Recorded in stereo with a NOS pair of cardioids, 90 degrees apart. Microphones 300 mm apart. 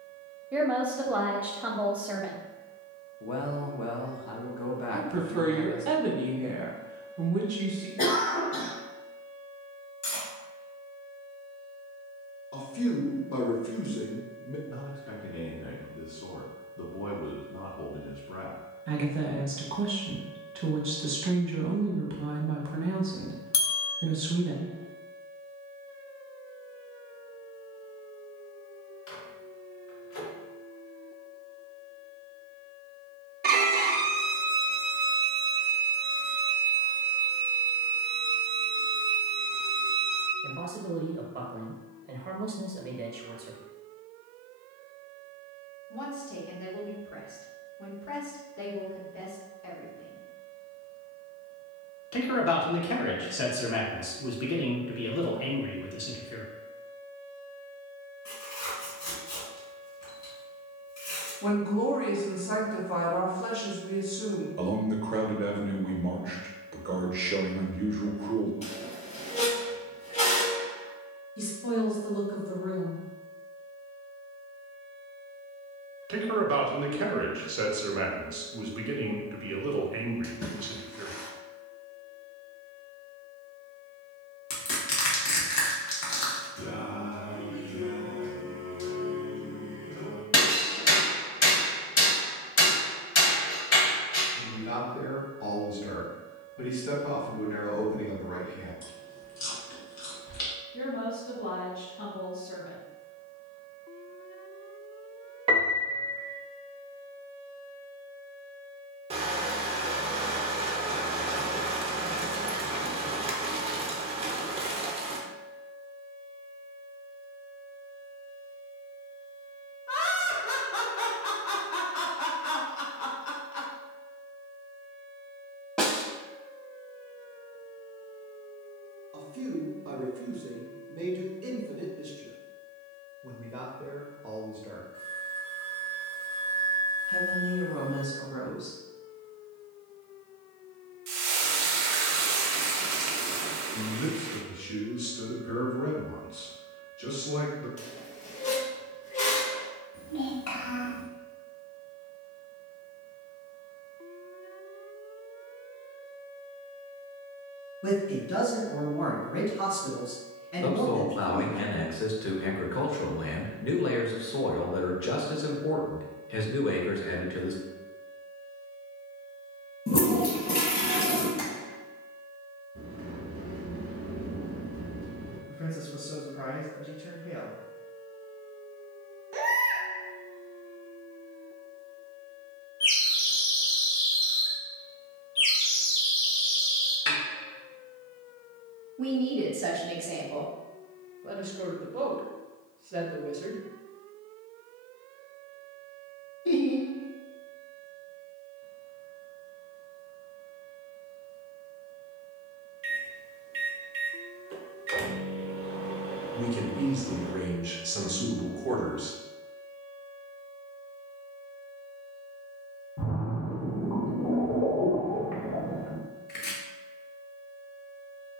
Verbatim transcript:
Your most obliged, humble servant. Well, well, I will go back. I prefer your ebony hair, from which you see... A few, by refusing... Not expecting anything of this sort, the boy was not holding his breath. Agatha asked a question, to which the stranger only replied by pronouncing it, in a sweet edit. Impossibility of buckling, and harmlessness of a dead short circuit. Once taken, they will be pressed. When pressed, they will confess everything. Take her about in the carriage, said Sir Magnus, who was beginning to be a little angry with this interferer. When glorious and sanctified, our flesh is reassumed. Along the crowded avenue we marched, the guards showing unusual cruelty. He spoils the look of the room. Take her about in the carriage, said Sir Magnus, who was beginning to be a little angry with this interference. When we got there, all was dark, but he stepped off into a narrow opening on the right hand. Your most obliged, humble servant. A few, by refusing, may do infinite mischief. When we got there, all was dark. Heavenly aromas arose. In the midst of the shoes stood a pair of red ones, just like the... With a dozen or more great hospitals and upsoil plowing and access to agricultural land, new layers of soil that are just as important as new acres added to this. The princess was so surprised that she turned pale. We needed such an example. Let us go to the boat, said the wizard. We can easily arrange some suitable quarters.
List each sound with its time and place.
0.5 s a woman speaking: 5° right, 0.7 m
3.2 s a man speaking: 70° left, 0.7 m
4.9 s a woman speaking: 55° right, 0.7 m
8.0 s a cough: 65° left, 1.2 m
10.0 s cutlery clinking: 55° left, 1.2 m
12.5 s a man speaking: 60° left, 0.9 m
14.7 s a man speaking: 50° left, 0.5 m
18.9 s a woman speaking: 45° right, 0.9 m
23.5 s a bell: 65° left, 0.6 m
29.1 s a microwave: 70° left, 1.5 m
33.4 s a violin: 35° right, 0.5 m
40.4 s a man speaking: 35° right, 0.7 m
45.9 s a woman speaking: 65° left, 1.0 m
52.1 s a man speaking: 60° left, 0.8 m
58.2 s tearing paper: 65° left, 1.6 m
61.4 s a woman speaking: 55° left, 1.2 m
64.6 s a man speaking: 35° right, 0.7 m
68.6 s a squeak: 25° left, 0.8 m
71.4 s a woman speaking: 60° left, 1.3 m
76.1 s a man speaking: 50° right, 0.7 m
80.2 s a splash: 55° left, 1.1 m
84.5 s crushing: 65° left, 0.9 m
86.6 s singing: 65° left, 1.3 m
90.3 s hammering: 45° left, 0.9 m
94.3 s a man speaking: 70° left, 1.6 m
98.8 s chewing: 60° left, 0.9 m
100.7 s a woman speaking: 45° left, 1.0 m
105.5 s a piano: 20° right, 0.6 m
109.1 s crushing: 20° right, 0.5 m
119.9 s laughter: 65° left, 0.9 m
125.8 s a snare drum: straight ahead, 0.7 m
129.1 s a man speaking: 50° right, 0.9 m
133.2 s a man speaking: 10° right, 0.6 m
134.9 s a flute: 55° left, 1.1 m
137.1 s a woman speaking: 55° left, 1.2 m
141.1 s frying: 70° right, 0.5 m
143.7 s a man speaking: 65° left, 1.2 m
147.8 s a squeak: 25° left, 0.6 m
149.9 s a child speaking: 65° left, 1.4 m
157.8 s a man speaking: 60° left, 1.7 m
160.6 s a man speaking: 45° left, 0.7 m
169.9 s a toilet flushing: 30° left, 0.9 m
171.4 s tapping: 20° left, 0.7 m
172.8 s a sliding door: 50° right, 0.9 m
175.5 s a man speaking: 50° left, 1.0 m
179.3 s a baby crying: 50° right, 0.8 m
182.8 s a bird: 70° left, 0.9 m
187.1 s a snare drum: 45° left, 1.0 m
189.0 s a woman speaking: 60° right, 0.8 m
191.2 s a woman speaking: 30° right, 0.7 m
196.4 s laughter: 40° left, 1.0 m
202.8 s a microwave: 45° right, 0.6 m
206.3 s a man speaking: 40° right, 0.8 m
213.0 s a splash: 60° left, 1.0 m
216.3 s chopping: 35° left, 0.6 m